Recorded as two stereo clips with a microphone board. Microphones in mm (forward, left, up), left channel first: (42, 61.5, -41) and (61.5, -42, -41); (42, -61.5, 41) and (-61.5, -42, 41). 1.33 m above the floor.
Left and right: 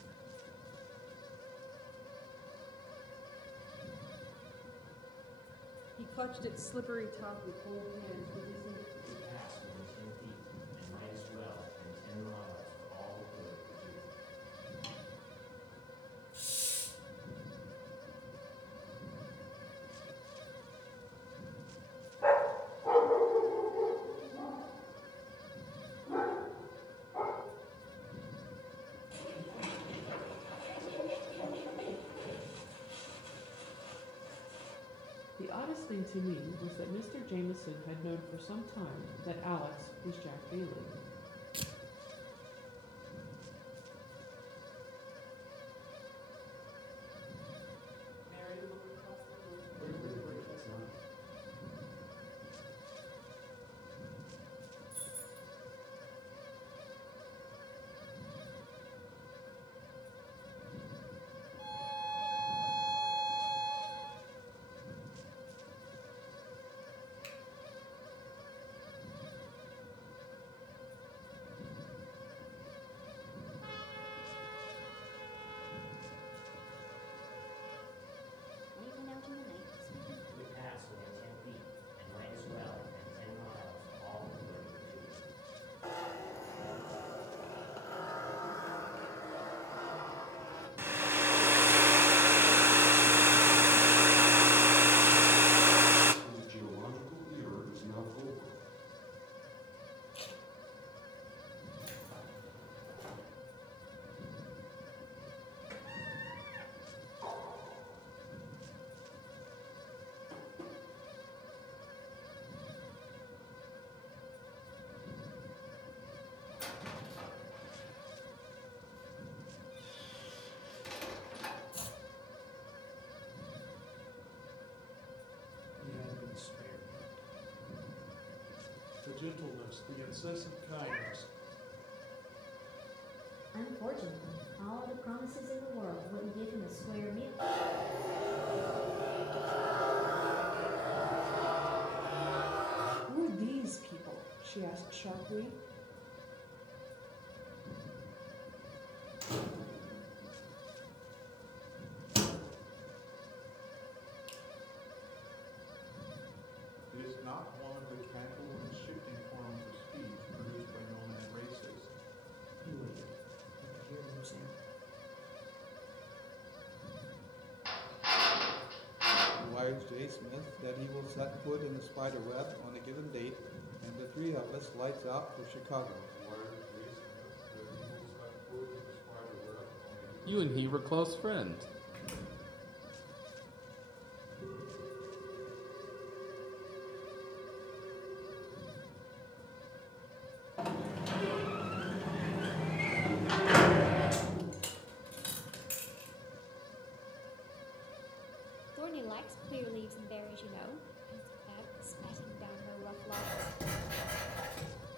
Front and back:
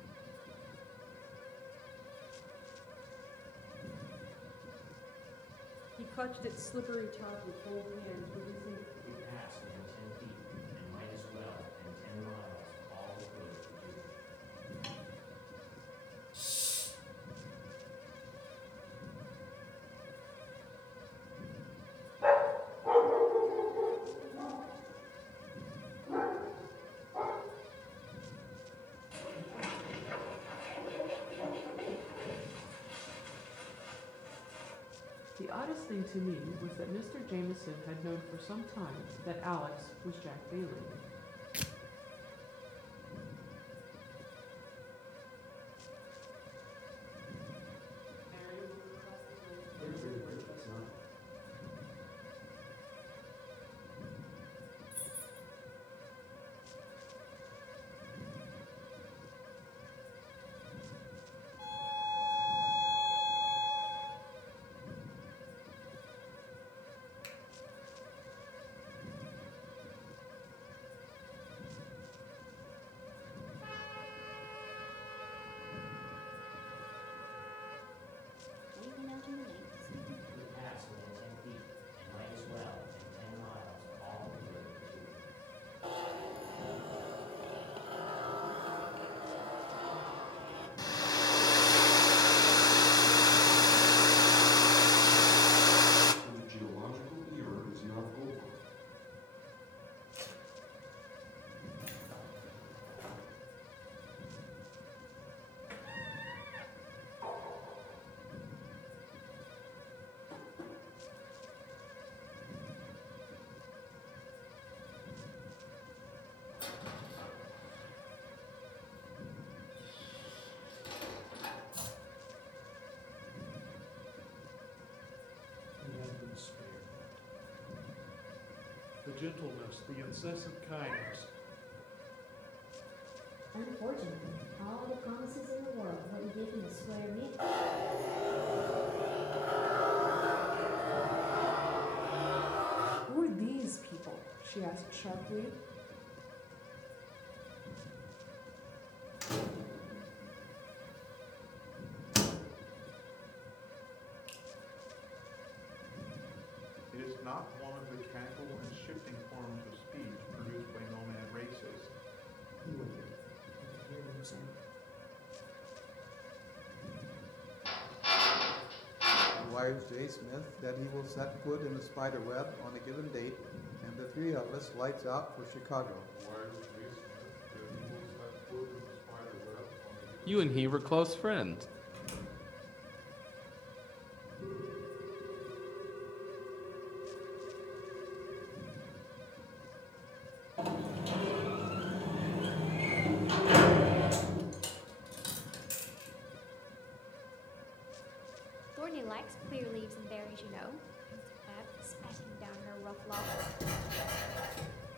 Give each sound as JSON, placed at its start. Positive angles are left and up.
{"t": 6.0, "sound": "a woman speaking", "azimuth_deg": 80, "distance_m": 0.9}
{"t": 8.9, "sound": "a man speaking", "azimuth_deg": -125, "distance_m": 4.5}
{"t": 14.8, "sound": "a snare drum", "azimuth_deg": 65, "distance_m": 2.0}
{"t": 16.3, "sound": "a hiss", "azimuth_deg": 30, "distance_m": 1.7}
{"t": 22.2, "sound": "a dog barking", "azimuth_deg": 120, "distance_m": 0.7}
{"t": 29.1, "sound": "dishes clattering", "azimuth_deg": 65, "distance_m": 1.9}
{"t": 35.4, "sound": "a woman speaking", "azimuth_deg": 90, "distance_m": 0.7}
{"t": 41.5, "sound": "tearing paper", "azimuth_deg": -110, "distance_m": 0.5}
{"t": 48.3, "sound": "a woman speaking", "azimuth_deg": 40, "distance_m": 3.5}
{"t": 49.7, "sound": "a man speaking", "azimuth_deg": -120, "distance_m": 1.6}
{"t": 54.9, "sound": "keys jangling", "azimuth_deg": -85, "distance_m": 1.1}
{"t": 61.6, "sound": "a violin", "azimuth_deg": -130, "distance_m": 0.8}
{"t": 67.2, "sound": "a finger snap", "azimuth_deg": -55, "distance_m": 1.6}
{"t": 73.6, "sound": "a trumpet", "azimuth_deg": -120, "distance_m": 2.5}
{"t": 78.8, "sound": "a woman speaking", "azimuth_deg": -175, "distance_m": 0.9}
{"t": 80.2, "sound": "a man speaking", "azimuth_deg": -130, "distance_m": 5.0}
{"t": 85.8, "sound": "a zipper", "azimuth_deg": 155, "distance_m": 0.8}
{"t": 90.8, "sound": "a hair dryer", "azimuth_deg": -20, "distance_m": 0.5}
{"t": 96.2, "sound": "a man speaking", "azimuth_deg": -135, "distance_m": 2.5}
{"t": 100.1, "sound": "tape being pulled", "azimuth_deg": 105, "distance_m": 0.7}
{"t": 101.8, "sound": "keys jangling", "azimuth_deg": -120, "distance_m": 2.0}
{"t": 105.7, "sound": "a squeak", "azimuth_deg": -130, "distance_m": 0.8}
{"t": 107.2, "sound": "tapping", "azimuth_deg": -145, "distance_m": 5.0}
{"t": 110.3, "sound": "tapping", "azimuth_deg": -55, "distance_m": 2.5}
{"t": 116.5, "sound": "a squeak", "azimuth_deg": 15, "distance_m": 1.2}
{"t": 121.7, "sound": "chopping", "azimuth_deg": 130, "distance_m": 0.9}
{"t": 125.8, "sound": "a man speaking", "azimuth_deg": -170, "distance_m": 1.4}
{"t": 129.1, "sound": "a man speaking", "azimuth_deg": -120, "distance_m": 1.2}
{"t": 130.8, "sound": "a cat meowing", "azimuth_deg": -165, "distance_m": 0.5}
{"t": 133.5, "sound": "a woman speaking", "azimuth_deg": -165, "distance_m": 1.3}
{"t": 137.4, "sound": "a zipper", "azimuth_deg": -125, "distance_m": 4.5}
{"t": 143.1, "sound": "a woman speaking", "azimuth_deg": -80, "distance_m": 1.1}
{"t": 149.2, "sound": "a door slam", "azimuth_deg": -105, "distance_m": 1.6}
{"t": 154.3, "sound": "dripping", "azimuth_deg": 60, "distance_m": 1.4}
{"t": 156.9, "sound": "a man speaking", "azimuth_deg": -115, "distance_m": 1.5}
{"t": 162.7, "sound": "a man speaking", "azimuth_deg": -65, "distance_m": 1.3}
{"t": 167.7, "sound": "a drill", "azimuth_deg": -5, "distance_m": 4.0}
{"t": 169.4, "sound": "a man speaking", "azimuth_deg": -70, "distance_m": 0.8}
{"t": 176.1, "sound": "a man speaking", "azimuth_deg": -115, "distance_m": 3.5}
{"t": 180.3, "sound": "a man speaking", "azimuth_deg": -110, "distance_m": 0.5}
{"t": 181.9, "sound": "a door slam", "azimuth_deg": 175, "distance_m": 1.3}
{"t": 184.4, "sound": "a ringtone", "azimuth_deg": -160, "distance_m": 5.0}
{"t": 190.6, "sound": "a sliding door", "azimuth_deg": -175, "distance_m": 1.1}
{"t": 194.5, "sound": "a dropped coin", "azimuth_deg": 25, "distance_m": 1.8}
{"t": 198.8, "sound": "a woman speaking", "azimuth_deg": 70, "distance_m": 0.7}
{"t": 203.1, "sound": "writing", "azimuth_deg": 25, "distance_m": 3.0}